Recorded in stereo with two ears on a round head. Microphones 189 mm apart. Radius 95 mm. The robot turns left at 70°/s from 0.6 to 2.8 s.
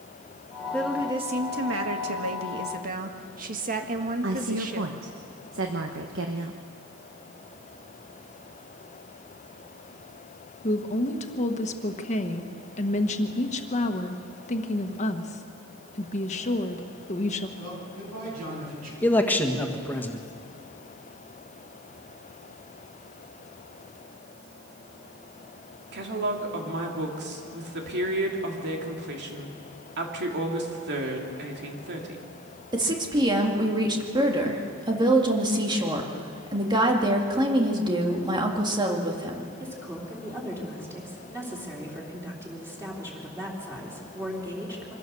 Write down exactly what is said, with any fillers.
Little did this seem to matter to Lady Isabel. She sat in one I position. I see your point, said Margaret, getting up. Move only to hold this bouquet and mention each flower thinking of us, and be assured that we shall... Goodbye, John. Election of the President. Catalogue of my books with the period of their completion up to August third, eighteen thirty. At six p m we reached Burdur, a village on the seashore, and the guide there, claiming his due, my uncle settled with him. This cook and the other domestics necessary for conducting an establishment of that size were engaged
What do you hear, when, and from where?
0.7 s a woman speaking: 10° left, 1.6 m; by 5.0 s 135° right, 1.6 m
4.2 s a woman speaking: 65° right (ahead or behind), 1.1 m
10.6 s a woman speaking: 35° left (ahead or behind), 1.3 m
17.6 s a man speaking: 80° right, 9.5 m
19.0 s a man speaking: 10° left (ahead or behind), 1.6 m
25.9 s a woman speaking: 55° right (ahead or behind), 2.5 m
32.7 s a woman speaking: 20° right (ahead or behind), 2.5 m
39.6 s a woman speaking: 10° right (ahead or behind), 3.5 m